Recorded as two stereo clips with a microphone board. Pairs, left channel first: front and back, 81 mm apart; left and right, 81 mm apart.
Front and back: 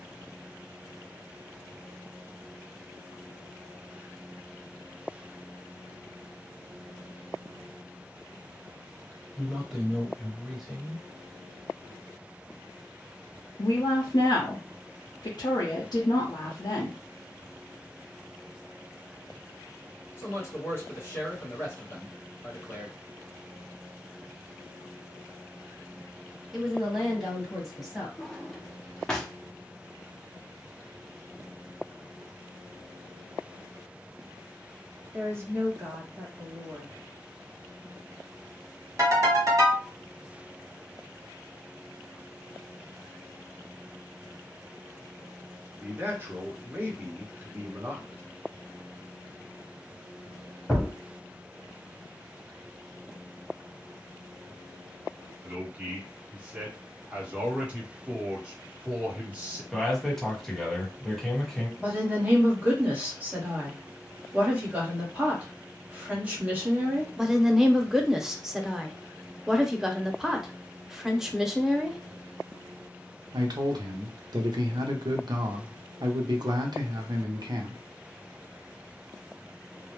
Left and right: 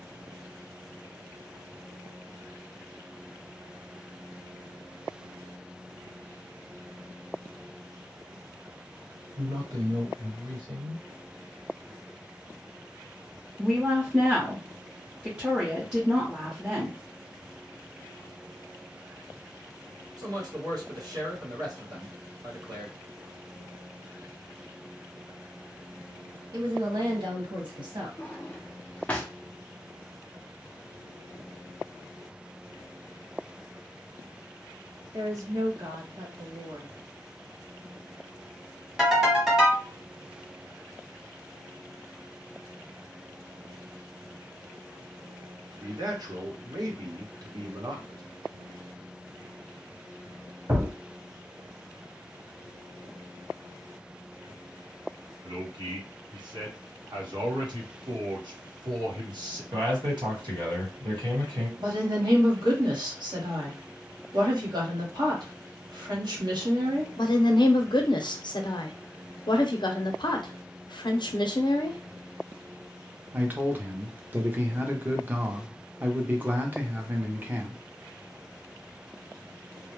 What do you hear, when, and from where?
9.4 s a man speaking: 90° right, 1.2 m
13.6 s a woman speaking: 10° right, 0.7 m
20.2 s a man speaking: 60° right, 0.9 m
26.5 s a woman speaking: 90° right, 1.4 m
28.2 s a drawer: 60° left, 0.6 m
35.1 s a woman speaking: 125° right, 0.8 m
39.0 s a ringtone: 165° right, 1.3 m
45.7 s a man speaking: 115° right, 0.9 m
50.7 s a thud: 90° right, 1.7 m
55.4 s a man speaking: 105° right, 1.1 m
59.7 s a man speaking: 85° right, 1.3 m
61.8 s a woman speaking: 110° right, 1.1 m
67.2 s a woman speaking: 95° left, 0.6 m
73.3 s a man speaking: 155° right, 0.6 m